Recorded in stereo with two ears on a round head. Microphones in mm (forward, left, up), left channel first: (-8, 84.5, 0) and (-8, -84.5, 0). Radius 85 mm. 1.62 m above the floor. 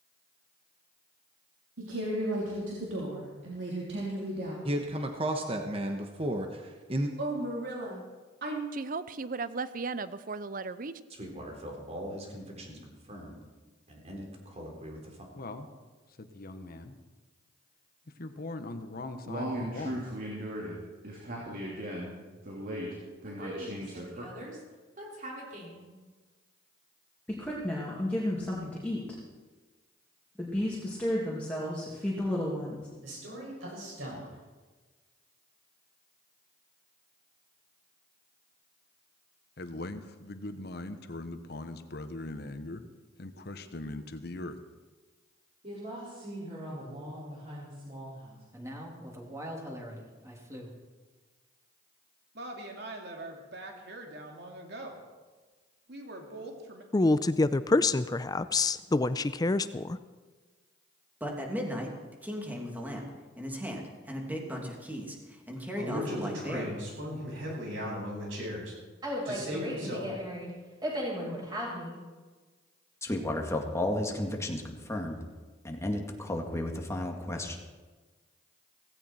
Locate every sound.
1.8 s a woman speaking: 80° right, 3 m; by 4.5 s 55° right (ahead or behind), 3 m
4.7 s a man speaking: 30° right (ahead or behind), 1.2 m
7.2 s a woman speaking: 60° right (ahead or behind), 4 m
8.7 s a woman speaking: 45° right (ahead or behind), 0.6 m
11.1 s a man speaking: 35° right (ahead or behind), 4 m
15.3 s a man speaking: 55° left (ahead or behind), 1.4 m
19.2 s a man speaking: 50° right (ahead or behind), 3 m
23.2 s a woman speaking: 45° right (ahead or behind), 5.5 m
27.3 s a woman speaking: 5° left (ahead or behind), 2.5 m
33.0 s a man speaking: 75° right (ahead or behind), 6.5 m
39.6 s a man speaking: 55° left (ahead or behind), 1.2 m
45.6 s a woman speaking: 35° right (ahead or behind), 5.5 m
48.5 s a man speaking: 15° right (ahead or behind), 3 m
52.4 s a woman speaking: 60° right (ahead or behind), 2.5 m
56.9 s a woman speaking: 20° left (ahead or behind), 0.5 m
61.2 s a man speaking: 10° right (ahead or behind), 3 m
65.8 s a man speaking: 75° right (ahead or behind), 9.5 m
69.0 s a woman speaking: 20° right (ahead or behind), 7.5 m
73.0 s a man speaking: 15° left (ahead or behind), 2 m